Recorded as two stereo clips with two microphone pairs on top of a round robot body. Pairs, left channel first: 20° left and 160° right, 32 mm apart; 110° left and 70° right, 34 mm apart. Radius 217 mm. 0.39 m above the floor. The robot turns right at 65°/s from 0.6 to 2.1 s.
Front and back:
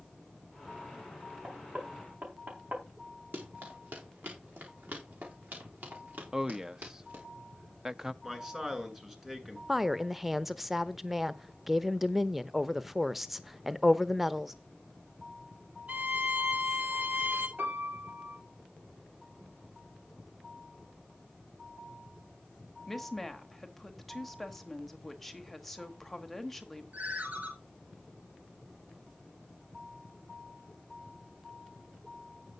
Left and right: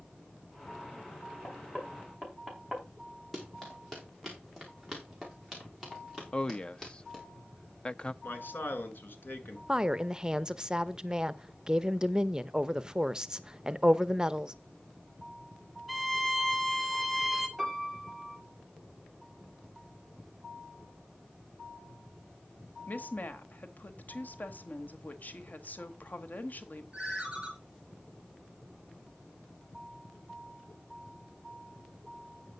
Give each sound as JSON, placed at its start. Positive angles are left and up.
{"t": 1.4, "sound": "knocking", "azimuth_deg": 145, "distance_m": 5.0}
{"t": 3.3, "sound": "running footsteps", "azimuth_deg": -165, "distance_m": 3.5}
{"t": 6.3, "sound": "a man speaking", "azimuth_deg": 155, "distance_m": 0.8}
{"t": 8.2, "sound": "a man speaking", "azimuth_deg": 125, "distance_m": 3.0}
{"t": 9.7, "sound": "a woman speaking", "azimuth_deg": -100, "distance_m": 0.9}
{"t": 15.9, "sound": "a violin", "azimuth_deg": -165, "distance_m": 3.0}
{"t": 17.6, "sound": "a piano", "azimuth_deg": -160, "distance_m": 4.0}
{"t": 22.9, "sound": "a woman speaking", "azimuth_deg": 110, "distance_m": 1.5}
{"t": 26.9, "sound": "a ringtone", "azimuth_deg": -140, "distance_m": 4.0}